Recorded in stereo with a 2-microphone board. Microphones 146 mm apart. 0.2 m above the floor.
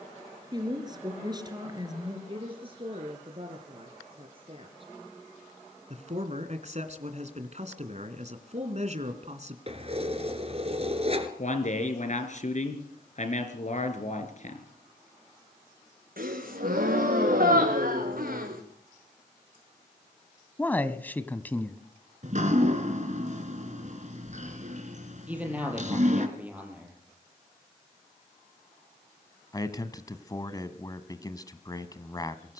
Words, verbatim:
Beliefs for Ishtar as myth. It is the story of the butterfly that stamped. The former accepts what has been customary as a full measure of possibility. One day, when out shooting, I met a large white cat. Why? She continued. Even now they want me up beyond there. I attempted to ford it where it begins to break in rapids.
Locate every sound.
0.5 s a woman speaking: 30° right (ahead or behind), 2.5 m
2.3 s a woman speaking: 40° right (ahead or behind), 2.5 m
5.9 s a man speaking: 55° right (ahead or behind), 2 m
9.7 s keys jangling: 45° right (ahead or behind), 2.0 m
11.4 s a man speaking: 55° left (ahead or behind), 3 m
16.2 s a gasp: 80° right, 3.5 m
20.6 s a man speaking: 10° left (ahead or behind), 1.1 m
22.2 s dripping: 55° right (ahead or behind), 2.5 m
25.3 s a man speaking: 10° right (ahead or behind), 5.5 m
29.5 s a man speaking: 25° left (ahead or behind), 1.2 m